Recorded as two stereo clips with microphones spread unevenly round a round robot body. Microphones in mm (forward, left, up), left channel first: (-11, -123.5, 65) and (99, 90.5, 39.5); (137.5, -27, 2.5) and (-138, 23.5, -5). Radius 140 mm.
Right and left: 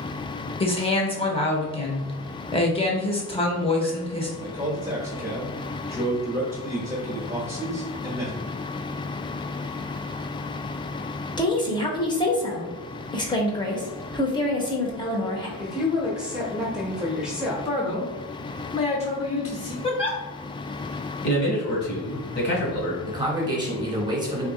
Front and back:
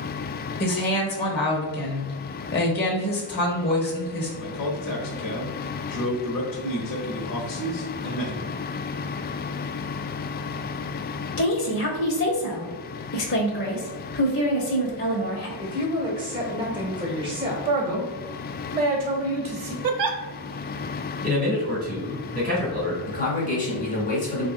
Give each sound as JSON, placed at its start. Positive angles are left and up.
{"t": 0.6, "sound": "a woman speaking", "azimuth_deg": -50, "distance_m": 1.2}
{"t": 4.4, "sound": "a man speaking", "azimuth_deg": -5, "distance_m": 1.3}
{"t": 11.4, "sound": "a woman speaking", "azimuth_deg": -45, "distance_m": 1.3}
{"t": 15.6, "sound": "a woman speaking", "azimuth_deg": 130, "distance_m": 1.2}
{"t": 17.6, "sound": "a man speaking", "azimuth_deg": -170, "distance_m": 0.9}
{"t": 19.8, "sound": "a giggle", "azimuth_deg": 170, "distance_m": 0.5}
{"t": 21.2, "sound": "a man speaking", "azimuth_deg": -145, "distance_m": 1.6}
{"t": 23.1, "sound": "a man speaking", "azimuth_deg": 20, "distance_m": 1.6}